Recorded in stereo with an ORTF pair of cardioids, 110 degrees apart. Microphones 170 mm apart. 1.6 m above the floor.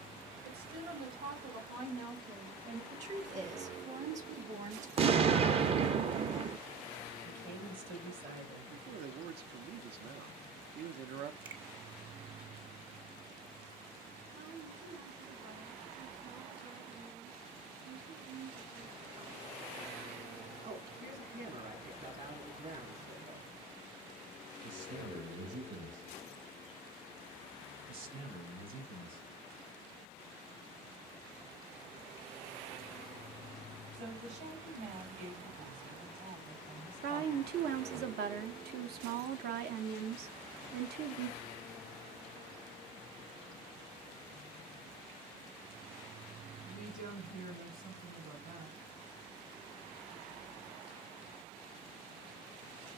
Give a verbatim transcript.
It stood on the top of a high mountain, and the truth is, Florence was born to Caden stood beside her. Before the words from you just now, he was interrupted. Oh, here's a hammer I picked up out of the ground. The scanner was Ethan's. The scanner was Ethan's. So the shaggy man gave the pastor a tablet from his Fry in two ounces of butter, two small dry onions, and two beef. We don't hear about something about that.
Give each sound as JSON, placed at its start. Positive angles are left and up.
{"t": 0.4, "sound": "a woman speaking", "azimuth_deg": -70, "distance_m": 4.0}
{"t": 2.9, "sound": "a woman speaking", "azimuth_deg": -45, "distance_m": 1.5}
{"t": 5.0, "sound": "an explosion", "azimuth_deg": -35, "distance_m": 0.6}
{"t": 7.2, "sound": "a woman speaking", "azimuth_deg": -65, "distance_m": 3.0}
{"t": 8.7, "sound": "a man speaking", "azimuth_deg": -70, "distance_m": 0.6}
{"t": 11.4, "sound": "a finger snap", "azimuth_deg": -30, "distance_m": 1.0}
{"t": 14.3, "sound": "a woman speaking", "azimuth_deg": -55, "distance_m": 3.0}
{"t": 20.6, "sound": "a man speaking", "azimuth_deg": -60, "distance_m": 4.5}
{"t": 24.6, "sound": "a man speaking", "azimuth_deg": -50, "distance_m": 2.5}
{"t": 27.9, "sound": "a man speaking", "azimuth_deg": -60, "distance_m": 3.0}
{"t": 34.0, "sound": "a woman speaking", "azimuth_deg": -65, "distance_m": 4.5}
{"t": 37.0, "sound": "a woman speaking", "azimuth_deg": -65, "distance_m": 0.7}
{"t": 46.6, "sound": "a woman speaking", "azimuth_deg": -60, "distance_m": 3.5}